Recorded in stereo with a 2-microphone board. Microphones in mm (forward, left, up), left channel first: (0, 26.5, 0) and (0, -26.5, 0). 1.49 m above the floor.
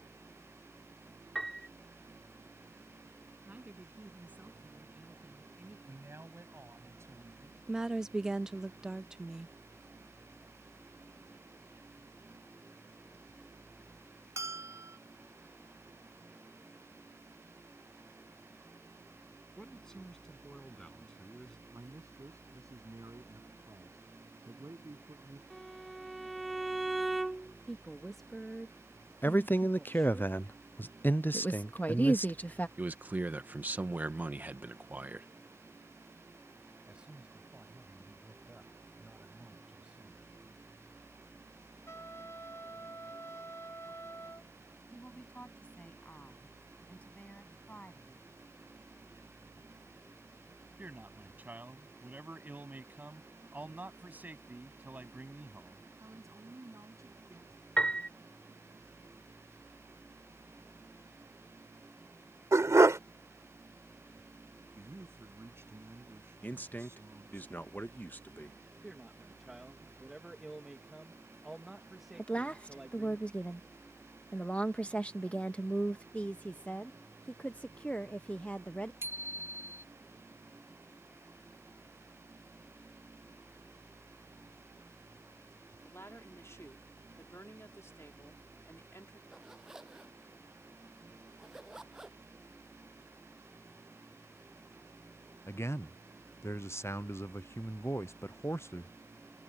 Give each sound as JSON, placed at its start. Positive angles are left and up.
{"t": 1.4, "sound": "a piano", "side_deg": 5}
{"t": 3.5, "sound": "a woman speaking", "side_deg": -30}
{"t": 5.9, "sound": "a man speaking", "side_deg": -50}
{"t": 7.7, "sound": "a woman speaking", "side_deg": -15}
{"t": 14.4, "sound": "a bell", "side_deg": -65}
{"t": 19.6, "sound": "a man speaking", "side_deg": 15}
{"t": 21.7, "sound": "a man speaking", "side_deg": -85}
{"t": 25.5, "sound": "a violin", "side_deg": -5}
{"t": 27.7, "sound": "a woman speaking", "side_deg": 10}
{"t": 29.2, "sound": "a man speaking", "side_deg": 40}
{"t": 31.3, "sound": "a woman speaking", "side_deg": 30}
{"t": 32.8, "sound": "a man speaking", "side_deg": -35}
{"t": 36.9, "sound": "a man speaking", "side_deg": -15}
{"t": 41.9, "sound": "a trumpet", "side_deg": 60}
{"t": 44.9, "sound": "a woman speaking", "side_deg": 30}
{"t": 50.8, "sound": "a man speaking", "side_deg": -35}
{"t": 56.0, "sound": "a woman speaking", "side_deg": -80}
{"t": 57.8, "sound": "a piano", "side_deg": 20}
{"t": 62.5, "sound": "a dog barking", "side_deg": -65}
{"t": 64.8, "sound": "a man speaking", "side_deg": -55}
{"t": 66.4, "sound": "a man speaking", "side_deg": 30}
{"t": 68.8, "sound": "a man speaking", "side_deg": -10}
{"t": 72.2, "sound": "a woman speaking", "side_deg": 20}
{"t": 76.1, "sound": "a woman speaking", "side_deg": 30}
{"t": 79.0, "sound": "a bicycle bell", "side_deg": -45}
{"t": 85.8, "sound": "a woman speaking", "side_deg": 55}
{"t": 89.3, "sound": "a zipper", "side_deg": -5}
{"t": 95.5, "sound": "a man speaking", "side_deg": 50}